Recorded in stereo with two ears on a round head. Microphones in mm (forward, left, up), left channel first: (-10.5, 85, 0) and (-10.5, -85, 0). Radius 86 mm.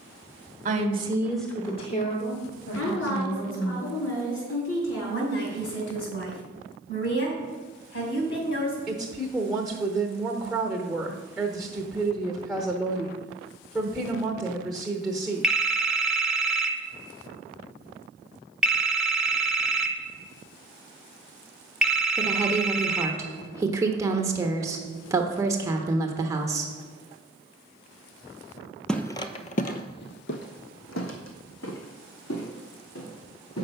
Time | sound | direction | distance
0.7 | a woman speaking | 40° right (ahead or behind) | 1.3 m
2.8 | a woman speaking | 75° left (ahead or behind) | 4.5 m
5.1 | a woman speaking | 60° left (ahead or behind) | 3 m
8.9 | a woman speaking | 5° right (ahead or behind) | 0.9 m
15.4 | a phone ringing | centre (ahead or behind) | 0.9 m
22.2 | a woman speaking | 15° right (ahead or behind) | 1.1 m
28.9 | footsteps | 5° left (ahead or behind) | 0.6 m